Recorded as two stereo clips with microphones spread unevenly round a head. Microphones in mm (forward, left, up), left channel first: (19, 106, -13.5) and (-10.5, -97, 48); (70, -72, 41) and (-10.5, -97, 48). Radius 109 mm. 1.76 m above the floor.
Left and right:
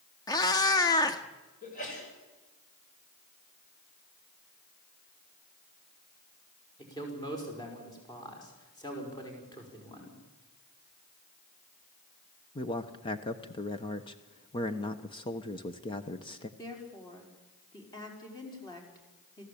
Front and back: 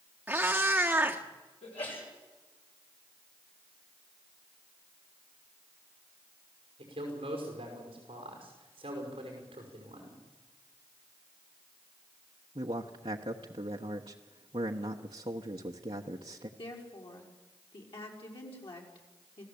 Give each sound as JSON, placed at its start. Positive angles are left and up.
{"t": 0.3, "sound": "a cat meowing", "azimuth_deg": 170, "distance_m": 1.2}
{"t": 1.6, "sound": "a sneeze", "azimuth_deg": 25, "distance_m": 9.5}
{"t": 6.8, "sound": "a man speaking", "azimuth_deg": 155, "distance_m": 5.5}
{"t": 12.6, "sound": "a man speaking", "azimuth_deg": 155, "distance_m": 1.0}
{"t": 16.6, "sound": "a woman speaking", "azimuth_deg": 10, "distance_m": 5.0}